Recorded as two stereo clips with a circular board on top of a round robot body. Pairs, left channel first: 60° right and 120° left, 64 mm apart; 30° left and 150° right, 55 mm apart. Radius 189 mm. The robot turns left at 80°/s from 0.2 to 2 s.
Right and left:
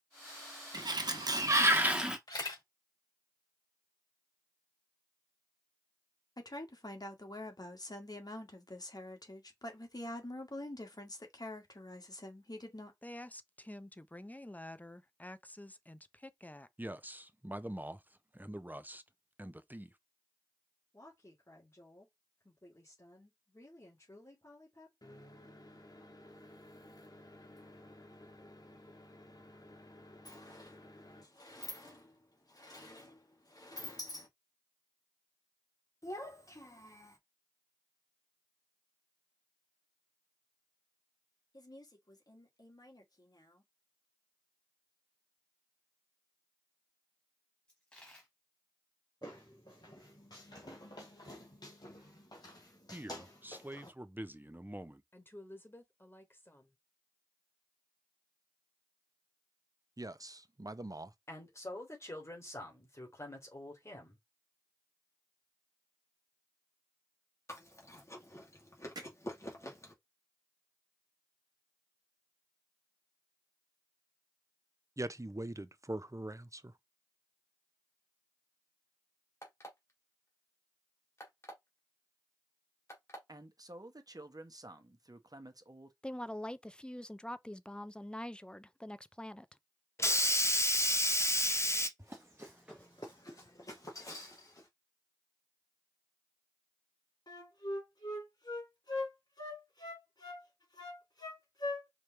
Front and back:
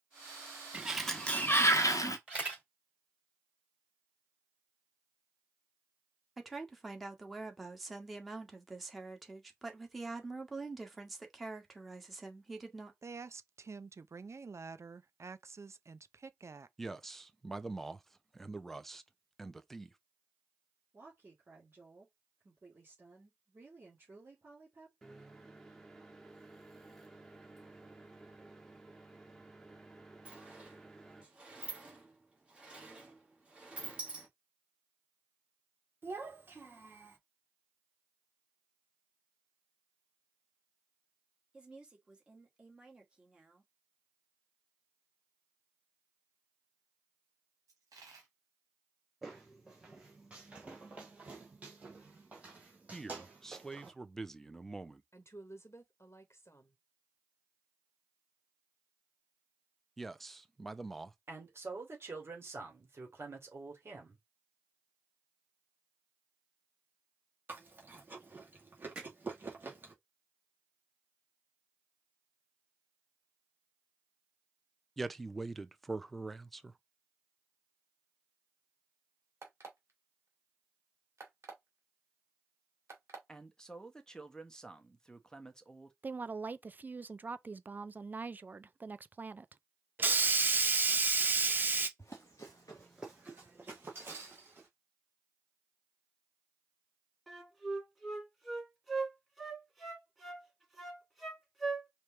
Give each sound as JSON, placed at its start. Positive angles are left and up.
{"t": 0.7, "sound": "a sliding door", "azimuth_deg": 140, "distance_m": 1.0}
{"t": 2.3, "sound": "a camera shutter", "azimuth_deg": -85, "distance_m": 3.5}
{"t": 6.4, "sound": "a woman speaking", "azimuth_deg": -60, "distance_m": 1.8}
{"t": 13.0, "sound": "a woman speaking", "azimuth_deg": -125, "distance_m": 0.7}
{"t": 16.8, "sound": "a man speaking", "azimuth_deg": 110, "distance_m": 0.8}
{"t": 20.9, "sound": "a woman speaking", "azimuth_deg": -105, "distance_m": 2.5}
{"t": 25.0, "sound": "a microwave", "azimuth_deg": -55, "distance_m": 1.6}
{"t": 30.2, "sound": "a sliding door", "azimuth_deg": -80, "distance_m": 2.5}
{"t": 36.0, "sound": "a child speaking", "azimuth_deg": -100, "distance_m": 2.0}
{"t": 41.5, "sound": "a woman speaking", "azimuth_deg": -75, "distance_m": 2.0}
{"t": 47.7, "sound": "a dropped coin", "azimuth_deg": -140, "distance_m": 1.0}
{"t": 49.2, "sound": "footsteps", "azimuth_deg": -60, "distance_m": 0.7}
{"t": 52.9, "sound": "a man speaking", "azimuth_deg": 105, "distance_m": 0.8}
{"t": 55.1, "sound": "a woman speaking", "azimuth_deg": -5, "distance_m": 1.2}
{"t": 60.0, "sound": "a man speaking", "azimuth_deg": 115, "distance_m": 0.7}
{"t": 61.3, "sound": "a man speaking", "azimuth_deg": -105, "distance_m": 2.5}
{"t": 67.5, "sound": "chewing", "azimuth_deg": -100, "distance_m": 2.5}
{"t": 69.0, "sound": "hammering", "azimuth_deg": 140, "distance_m": 1.3}
{"t": 75.0, "sound": "a man speaking", "azimuth_deg": 115, "distance_m": 0.7}
{"t": 79.4, "sound": "an alarm clock", "azimuth_deg": -110, "distance_m": 2.0}
{"t": 83.3, "sound": "a man speaking", "azimuth_deg": 105, "distance_m": 1.0}
{"t": 86.0, "sound": "a woman speaking", "azimuth_deg": -125, "distance_m": 0.7}
{"t": 90.0, "sound": "a hiss", "azimuth_deg": -100, "distance_m": 1.0}
{"t": 92.0, "sound": "running footsteps", "azimuth_deg": 70, "distance_m": 1.3}
{"t": 97.3, "sound": "a flute", "azimuth_deg": -60, "distance_m": 3.0}